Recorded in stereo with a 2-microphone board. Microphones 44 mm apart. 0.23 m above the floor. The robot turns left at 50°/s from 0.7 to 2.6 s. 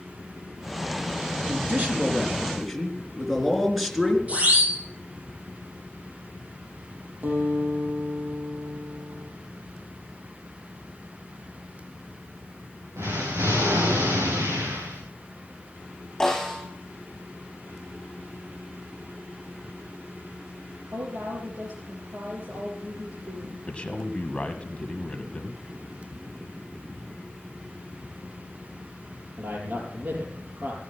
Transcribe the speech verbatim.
Conditional application with a long string. Oh, thou who dost comprise all beauty's being. But shall we be right in getting rid of them? And I have not committed crime.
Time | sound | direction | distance
1.5 | a man speaking | 125° right | 4 m
4.3 | a siren | 30° right (ahead or behind) | 10 m
7.2 | a guitar | 40° right (ahead or behind) | 5.5 m
13.0 | an explosion | 90° right | 5.5 m
16.2 | a snare drum | 10° left (ahead or behind) | 8 m
20.9 | a woman speaking | 65° right (ahead or behind) | 4.5 m
23.7 | a man speaking | 25° left (ahead or behind) | 1.3 m
29.4 | a man speaking | 50° right (ahead or behind) | 5 m